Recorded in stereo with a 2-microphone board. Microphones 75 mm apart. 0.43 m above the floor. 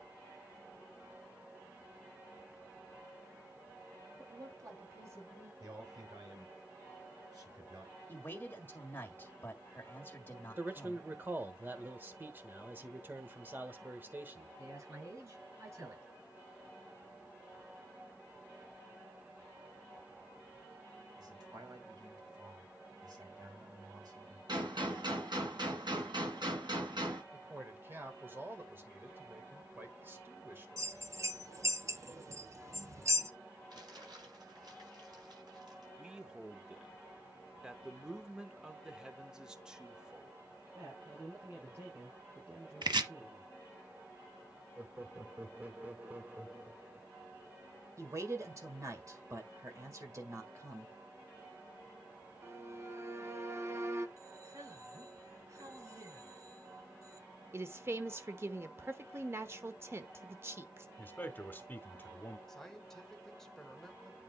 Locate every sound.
4.2 s a woman speaking: 55° right (ahead or behind), 1.8 m; by 5.5 s 30° right (ahead or behind), 3 m
5.6 s a man speaking: 50° right (ahead or behind), 4.5 m
8.1 s a man speaking: 30° left (ahead or behind), 1.8 m
10.6 s a man speaking: 25° right (ahead or behind), 1.3 m
14.6 s a man speaking: 45° right (ahead or behind), 5 m
21.2 s a man speaking: 60° right (ahead or behind), 3 m
24.5 s a gunshot: 80° right, 3 m
27.3 s a man speaking: 30° right (ahead or behind), 2 m
30.8 s a bell: 40° right (ahead or behind), 0.7 m
33.7 s crumpling: 65° right (ahead or behind), 5 m
36.0 s a man speaking: 10° right (ahead or behind), 0.8 m
40.8 s a man speaking: 35° right (ahead or behind), 5 m
42.8 s chopping: 85° right, 0.9 m
44.8 s laughter: 20° right (ahead or behind), 1.1 m
48.0 s a man speaking: 45° right (ahead or behind), 1.9 m
52.4 s a violin: 35° right (ahead or behind), 0.9 m
54.2 s a man speaking: 45° right (ahead or behind), 1.8 m
57.5 s a woman speaking: 35° right (ahead or behind), 0.8 m
61.0 s a man speaking: 25° left (ahead or behind), 1.2 m
62.5 s a man speaking: 5° left (ahead or behind), 1.5 m